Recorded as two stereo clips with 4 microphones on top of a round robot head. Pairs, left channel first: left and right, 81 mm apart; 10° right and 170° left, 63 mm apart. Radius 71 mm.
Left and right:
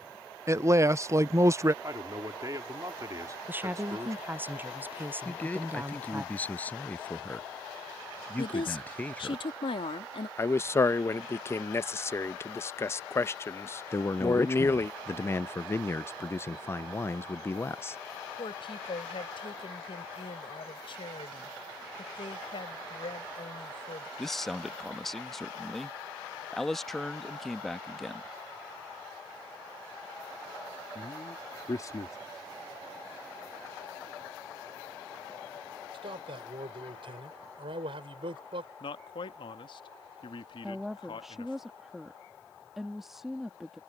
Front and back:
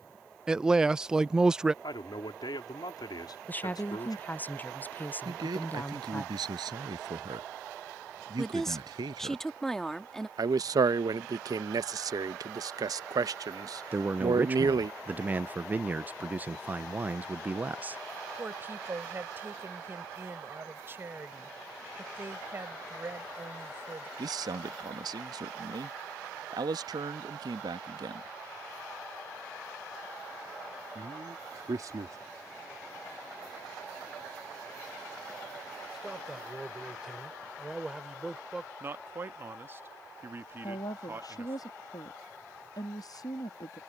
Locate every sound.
0.5 s a man speaking: 120° right
1.8 s a man speaking: 35° right
3.5 s a woman speaking: 45° right
5.2 s a man speaking: 160° left
8.4 s a woman speaking: 70° left
10.4 s a man speaking: 150° left
13.9 s a man speaking: 125° left
18.4 s a woman speaking: 110° left
24.2 s a man speaking: 175° left
30.9 s a man speaking: 140° left
35.9 s a man speaking: 110° right
38.8 s a man speaking: 115° left
40.6 s a woman speaking: 5° right